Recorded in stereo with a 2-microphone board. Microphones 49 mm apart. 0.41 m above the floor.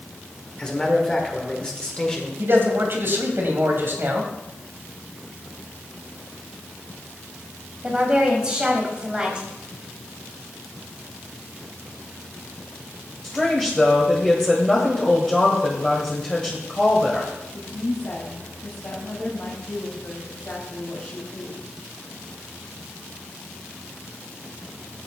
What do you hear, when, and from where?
0.6 s a man speaking: 20° left (ahead or behind), 1.6 m
2.4 s a man speaking: 55° right (ahead or behind), 2.5 m
7.8 s a woman speaking: 20° right (ahead or behind), 3 m
13.2 s a woman speaking: 15° left (ahead or behind), 1.7 m
17.5 s a woman speaking: 45° left (ahead or behind), 2.5 m